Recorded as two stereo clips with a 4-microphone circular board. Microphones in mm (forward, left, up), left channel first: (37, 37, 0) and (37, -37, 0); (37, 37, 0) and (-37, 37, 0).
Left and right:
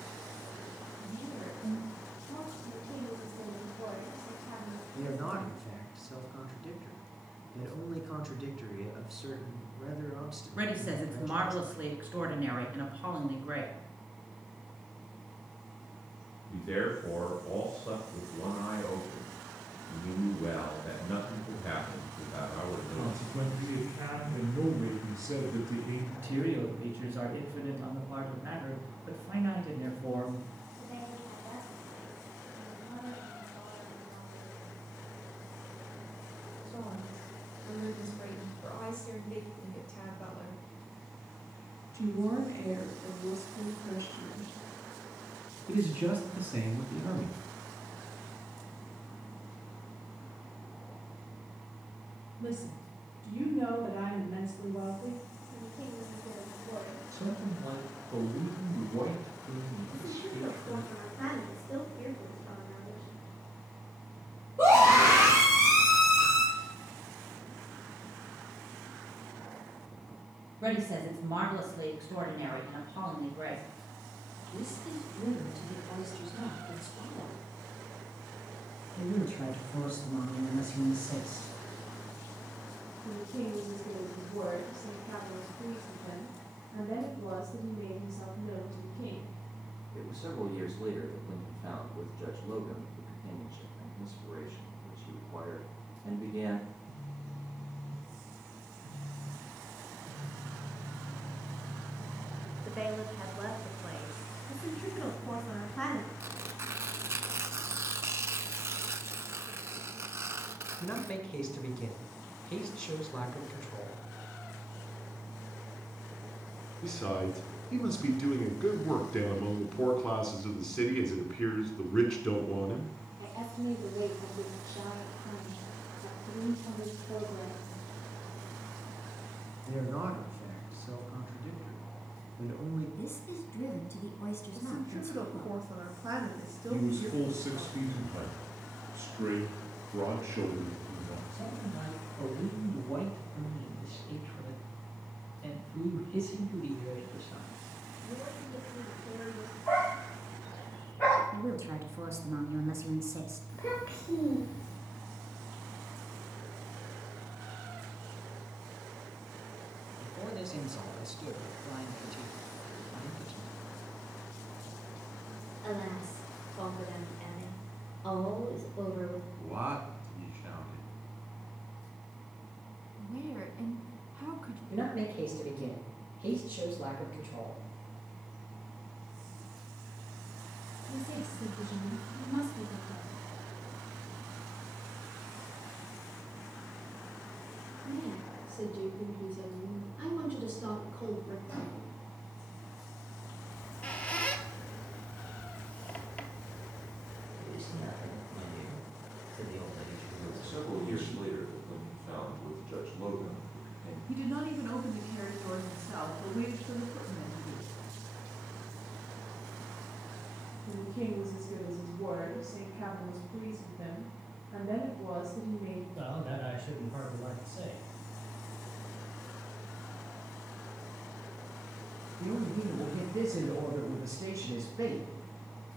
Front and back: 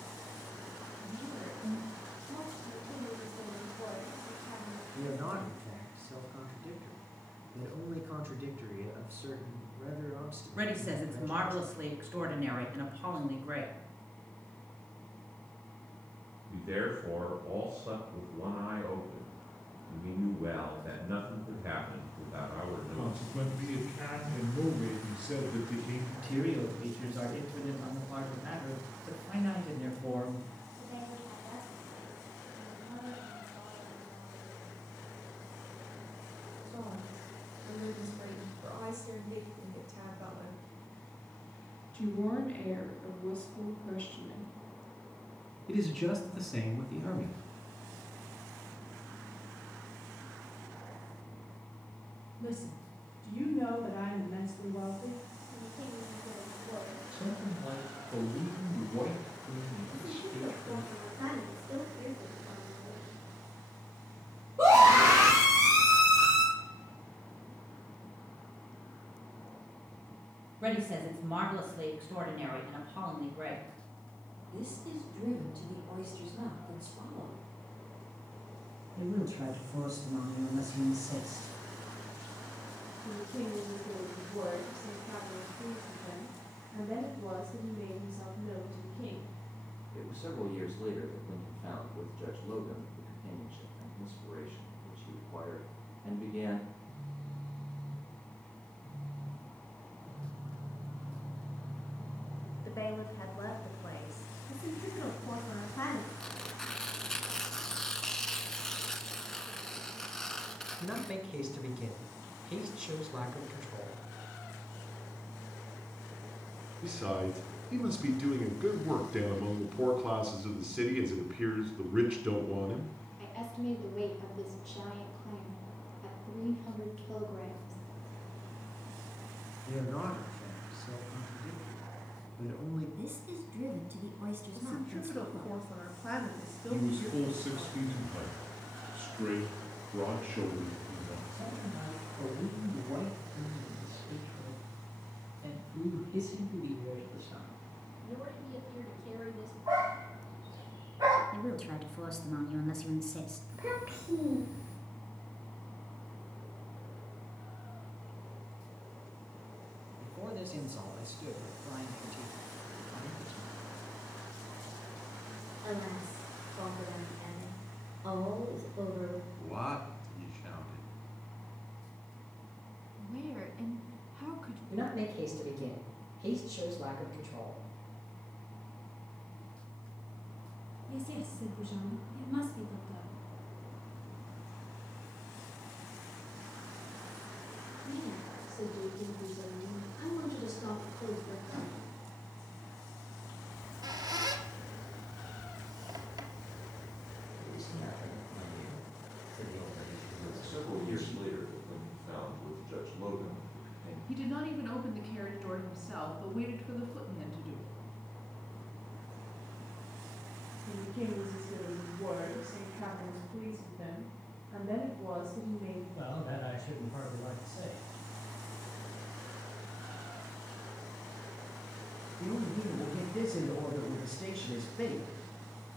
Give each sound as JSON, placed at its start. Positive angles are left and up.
{"t": 1.0, "sound": "a woman speaking", "azimuth_deg": -165, "distance_m": 4.5}
{"t": 2.6, "sound": "a woman speaking", "azimuth_deg": -60, "distance_m": 4.0}
{"t": 5.0, "sound": "a man speaking", "azimuth_deg": -170, "distance_m": 1.4}
{"t": 10.6, "sound": "a woman speaking", "azimuth_deg": -145, "distance_m": 1.8}
{"t": 16.5, "sound": "a man speaking", "azimuth_deg": 165, "distance_m": 2.5}
{"t": 22.9, "sound": "a man speaking", "azimuth_deg": -105, "distance_m": 2.5}
{"t": 26.1, "sound": "a man speaking", "azimuth_deg": -120, "distance_m": 2.5}
{"t": 30.8, "sound": "a woman speaking", "azimuth_deg": -145, "distance_m": 5.0}
{"t": 36.6, "sound": "a woman speaking", "azimuth_deg": 165, "distance_m": 3.0}
{"t": 41.9, "sound": "a woman speaking", "azimuth_deg": -65, "distance_m": 2.0}
{"t": 45.7, "sound": "a man speaking", "azimuth_deg": -90, "distance_m": 1.3}
{"t": 52.4, "sound": "a woman speaking", "azimuth_deg": -50, "distance_m": 3.5}
{"t": 55.5, "sound": "a woman speaking", "azimuth_deg": -150, "distance_m": 3.5}
{"t": 57.1, "sound": "a man speaking", "azimuth_deg": -110, "distance_m": 2.5}
{"t": 59.9, "sound": "a woman speaking", "azimuth_deg": 175, "distance_m": 2.5}
{"t": 64.6, "sound": "a scream", "azimuth_deg": -145, "distance_m": 5.0}
{"t": 70.6, "sound": "a woman speaking", "azimuth_deg": -120, "distance_m": 3.5}
{"t": 74.5, "sound": "a woman speaking", "azimuth_deg": -175, "distance_m": 4.0}
{"t": 79.0, "sound": "a woman speaking", "azimuth_deg": 165, "distance_m": 4.0}
{"t": 83.0, "sound": "a woman speaking", "azimuth_deg": -125, "distance_m": 2.5}
{"t": 89.9, "sound": "a man speaking", "azimuth_deg": -100, "distance_m": 4.0}
{"t": 96.7, "sound": "a phone buzzing", "azimuth_deg": -75, "distance_m": 1.9}
{"t": 102.7, "sound": "a woman speaking", "azimuth_deg": -15, "distance_m": 1.6}
{"t": 104.5, "sound": "a woman speaking", "azimuth_deg": 15, "distance_m": 1.5}
{"t": 106.2, "sound": "tearing paper", "azimuth_deg": -80, "distance_m": 0.5}
{"t": 110.8, "sound": "a man speaking", "azimuth_deg": 135, "distance_m": 1.4}
{"t": 116.8, "sound": "a man speaking", "azimuth_deg": 145, "distance_m": 1.0}
{"t": 123.2, "sound": "a woman speaking", "azimuth_deg": -85, "distance_m": 3.5}
{"t": 129.7, "sound": "a man speaking", "azimuth_deg": -85, "distance_m": 1.5}
{"t": 133.0, "sound": "a woman speaking", "azimuth_deg": 135, "distance_m": 1.6}
{"t": 134.6, "sound": "a woman speaking", "azimuth_deg": -85, "distance_m": 2.0}
{"t": 136.7, "sound": "a man speaking", "azimuth_deg": -125, "distance_m": 2.5}
{"t": 141.3, "sound": "a man speaking", "azimuth_deg": 165, "distance_m": 4.5}
{"t": 148.0, "sound": "a woman speaking", "azimuth_deg": -95, "distance_m": 4.0}
{"t": 149.7, "sound": "a dog barking", "azimuth_deg": 165, "distance_m": 4.5}
{"t": 151.3, "sound": "a woman speaking", "azimuth_deg": -75, "distance_m": 1.3}
{"t": 153.5, "sound": "a child speaking", "azimuth_deg": 150, "distance_m": 1.5}
{"t": 160.0, "sound": "a man speaking", "azimuth_deg": -160, "distance_m": 1.2}
{"t": 165.6, "sound": "a woman speaking", "azimuth_deg": 170, "distance_m": 3.0}
{"t": 169.4, "sound": "a man speaking", "azimuth_deg": -80, "distance_m": 1.4}
{"t": 173.0, "sound": "a woman speaking", "azimuth_deg": -120, "distance_m": 1.1}
{"t": 174.7, "sound": "a man speaking", "azimuth_deg": -145, "distance_m": 4.5}
{"t": 180.9, "sound": "a woman speaking", "azimuth_deg": -130, "distance_m": 3.0}
{"t": 187.8, "sound": "a woman speaking", "azimuth_deg": -35, "distance_m": 2.0}
{"t": 191.4, "sound": "a microwave", "azimuth_deg": 155, "distance_m": 5.5}
{"t": 193.5, "sound": "a squeak", "azimuth_deg": 160, "distance_m": 0.8}
{"t": 197.4, "sound": "a man speaking", "azimuth_deg": -30, "distance_m": 3.5}
{"t": 200.2, "sound": "a man speaking", "azimuth_deg": -150, "distance_m": 4.5}
{"t": 204.1, "sound": "a woman speaking", "azimuth_deg": -100, "distance_m": 1.7}
{"t": 210.7, "sound": "a woman speaking", "azimuth_deg": -130, "distance_m": 2.5}
{"t": 215.9, "sound": "a man speaking", "azimuth_deg": -25, "distance_m": 3.5}
{"t": 222.2, "sound": "a man speaking", "azimuth_deg": -80, "distance_m": 1.5}